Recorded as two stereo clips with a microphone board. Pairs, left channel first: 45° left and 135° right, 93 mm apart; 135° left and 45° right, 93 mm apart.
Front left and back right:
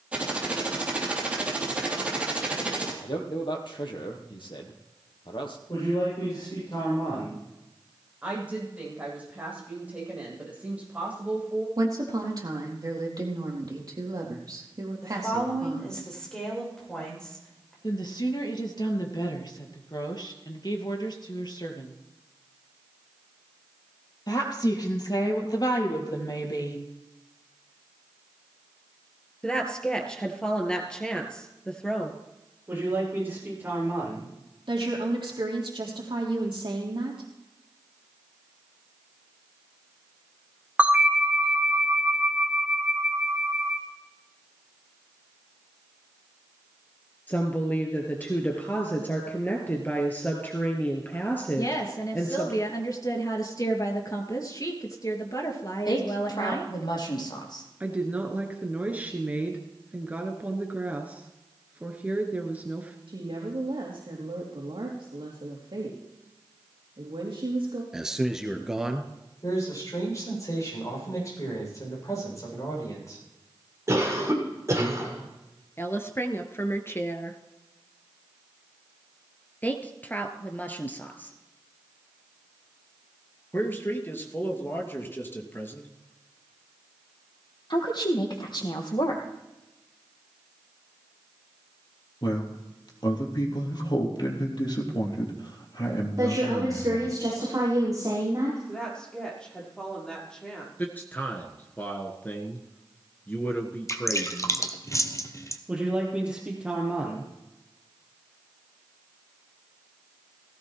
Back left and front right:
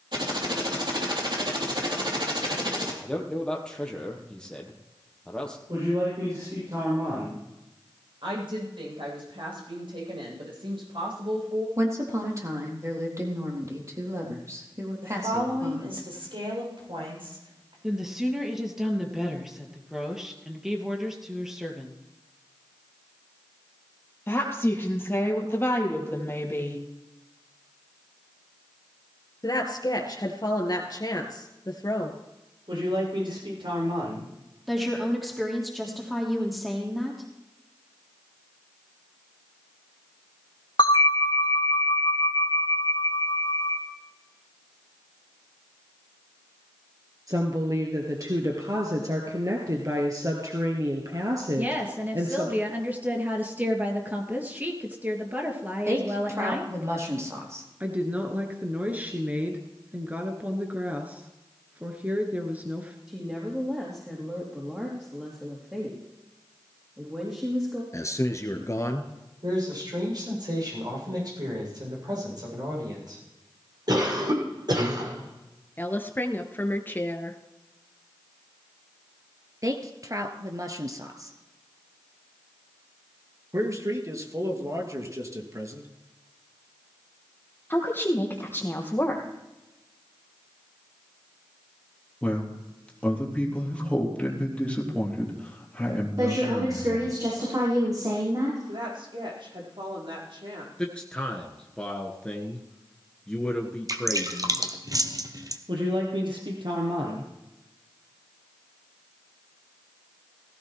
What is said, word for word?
I don't know about treasure, he said, or else Would you like me to speak to our mom? I did think I was past being taken in, but it seems possible for Once upon a time there lived in Normandy two lovers who were The passing the following is pond. the scale of points. Then the sooner it is done the better, said the Groac'h, and gave orders to her servants. Perhaps you can say what the value of them may be. To that sketch had fallen that chance, the throne. Would you like me to speak to our mom? Does your own experience justify you in saying that? Some believe that the two deposits are connected by a subterranean passage. Yes, and if and Sylvia so understood how to steer by the compass, she could steer the butterfly as well at night. With mushroom sauce. I did not like the noise she made and got up on the grass, for here there was no... She nevertheless had learnt the lark's lesson of faith, and when she was gone... As soon as you are gone... There is a strange sensation often experienced in the presence of an audience. Ella sprang up from her chair. Baked trout with mushroom sauce. Queer Street is full of lodgers just at present. How could she make such nails work? Well, other people have hoped and been disappointed. I am Does your own experience justify you in saying that? To that sketch had fallen that chance. Six times, vile thing, you would have betrayed me. Would you like me to speak to our mom?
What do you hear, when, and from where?
0.1 s typing on a keyboard: 60° right, 3.5 m
3.0 s a man speaking: 55° left, 2.5 m
5.7 s a man speaking: straight ahead, 8 m
8.2 s a woman speaking: 60° right, 9 m
11.8 s a woman speaking: 95° right, 3.5 m
15.0 s a woman speaking: 35° right, 7.5 m
17.8 s a woman speaking: 40° left, 2.5 m
24.3 s a woman speaking: 75° left, 3 m
29.4 s a woman speaking: 125° left, 2 m
32.7 s a man speaking: 70° right, 8.5 m
34.7 s a woman speaking: 135° right, 3.5 m
40.8 s a bell: 150° left, 3 m
47.3 s a woman speaking: 15° right, 1.7 m
51.6 s a woman speaking: 20° left, 2.5 m
55.9 s a woman speaking: 10° left, 4.5 m
57.8 s a woman speaking: 90° right, 1.5 m
63.1 s a woman speaking: 120° right, 3.5 m
67.9 s a man speaking: 145° left, 1.5 m
69.4 s a man speaking: 5° right, 8 m
73.9 s a cough: 80° right, 6 m
75.8 s a woman speaking: 85° left, 1.2 m
79.6 s a woman speaking: 20° right, 1.5 m
83.5 s a man speaking: 10° right, 2.5 m
87.7 s a woman speaking: 70° left, 3 m
92.2 s a man speaking: 65° left, 3 m
96.2 s a woman speaking: 90° right, 6 m
98.7 s a woman speaking: 35° right, 5 m
100.8 s a man speaking: 75° left, 1.6 m
103.9 s dripping: 5° right, 1.2 m
105.7 s a man speaking: 60° right, 2.5 m